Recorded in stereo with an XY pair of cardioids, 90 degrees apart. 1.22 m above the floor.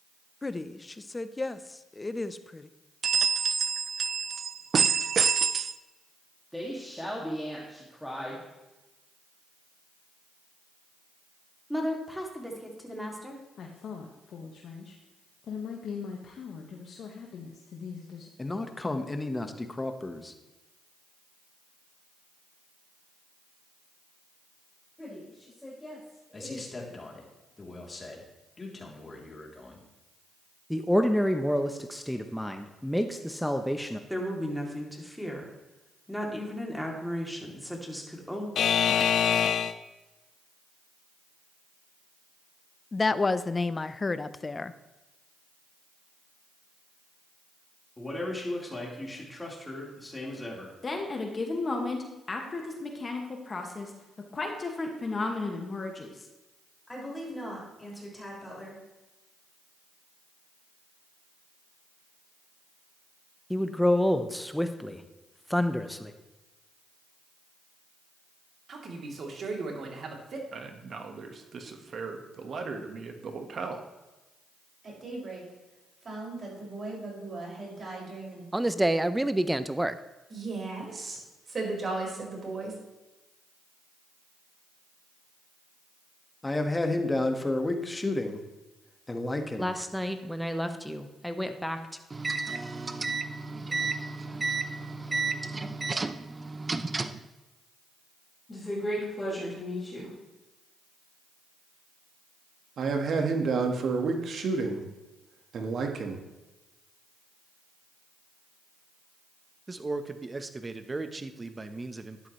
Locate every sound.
0.4 s a woman speaking: 20° left, 0.8 m
3.0 s a bell: 50° right, 0.5 m
6.5 s a woman speaking: 5° left, 2.5 m
11.7 s a woman speaking: 5° left, 3 m
13.6 s a woman speaking: 65° left, 1.5 m
18.4 s a man speaking: 20° left, 1.3 m
25.0 s a woman speaking: 10° left, 5.5 m
26.3 s a man speaking: 30° left, 3 m
30.7 s a man speaking: 5° left, 0.8 m
34.1 s a woman speaking: straight ahead, 3 m
38.5 s a buzzer: 65° left, 0.6 m
42.9 s a woman speaking: 30° left, 0.7 m
48.0 s a man speaking: 15° left, 4 m
50.8 s a woman speaking: 35° left, 1.8 m
56.9 s a woman speaking: 10° left, 6 m
63.5 s a man speaking: 5° left, 1.0 m
68.7 s a man speaking: 55° right, 3 m
70.5 s a man speaking: 50° right, 1.5 m
74.8 s a woman speaking: 40° right, 6 m
78.5 s a man speaking: 10° right, 0.6 m
80.3 s a woman speaking: 40° right, 5 m
86.4 s a man speaking: 20° left, 1.6 m
89.6 s a woman speaking: 5° left, 1.3 m
92.1 s a microwave: 25° right, 0.7 m
98.5 s a woman speaking: 20° left, 6 m
102.8 s a man speaking: 60° right, 1.6 m
109.7 s a man speaking: 25° right, 1.0 m